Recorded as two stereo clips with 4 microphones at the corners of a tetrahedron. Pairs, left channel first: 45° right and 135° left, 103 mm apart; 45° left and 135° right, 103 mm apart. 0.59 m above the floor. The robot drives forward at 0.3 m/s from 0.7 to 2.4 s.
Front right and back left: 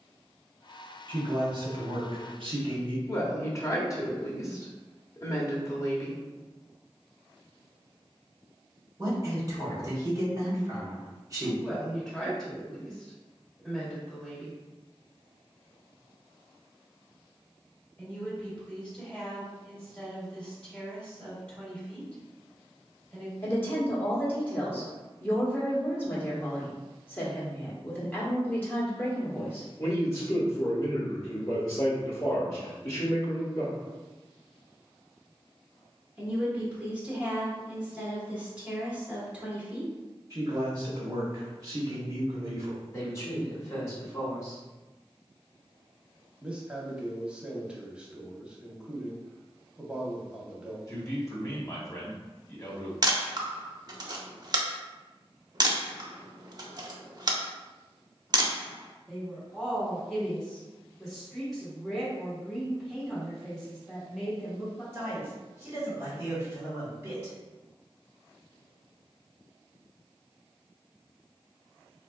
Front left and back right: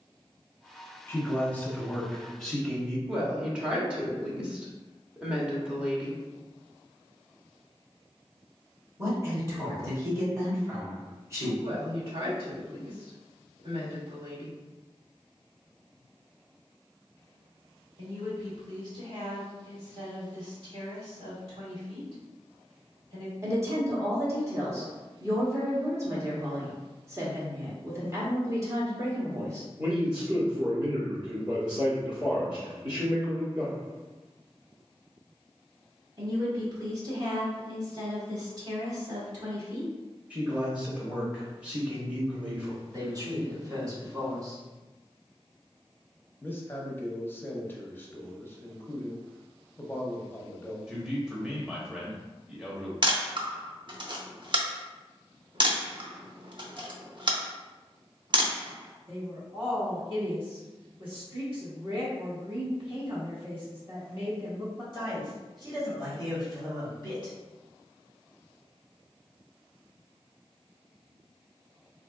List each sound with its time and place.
1.1 s a man speaking: 110° left, 1.0 m; by 3.0 s 130° left, 1.2 m
3.1 s a woman speaking: 65° right, 0.8 m
9.0 s a man speaking: 175° left, 1.6 m
11.6 s a woman speaking: 130° right, 1.6 m
18.0 s a woman speaking: 120° right, 1.9 m
23.4 s a woman speaking: 100° right, 1.1 m
29.8 s a man speaking: 95° right, 1.0 m
36.2 s a woman speaking: 155° right, 1.1 m
40.3 s a man speaking: 150° left, 0.8 m
42.9 s a man speaking: 95° right, 1.5 m
46.4 s a man speaking: 75° left, 0.6 m
50.9 s a man speaking: 60° right, 1.2 m
53.0 s a camera shutter: straight behind, 0.6 m
59.1 s a woman speaking: 135° right, 1.4 m
64.9 s a man speaking: 160° right, 1.9 m